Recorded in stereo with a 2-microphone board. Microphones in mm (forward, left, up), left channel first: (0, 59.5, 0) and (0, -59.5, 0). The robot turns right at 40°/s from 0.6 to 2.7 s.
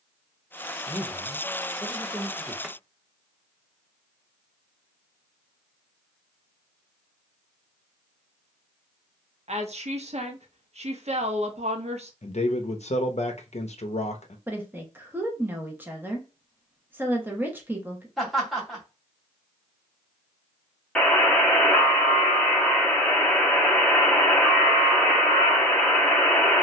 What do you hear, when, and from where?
0.9 s a man speaking: 145° left, 0.7 m; by 2.5 s 150° right, 0.7 m
2.6 s chopping: 5° right (ahead or behind), 0.7 m
9.5 s a woman speaking: 60° right (ahead or behind), 0.8 m
12.2 s a man speaking: 65° left (ahead or behind), 0.6 m
14.5 s a woman speaking: 15° right (ahead or behind), 0.8 m
18.2 s laughter: centre (ahead or behind), 1.8 m
20.9 s a buzzer: 10° left (ahead or behind), 1.1 m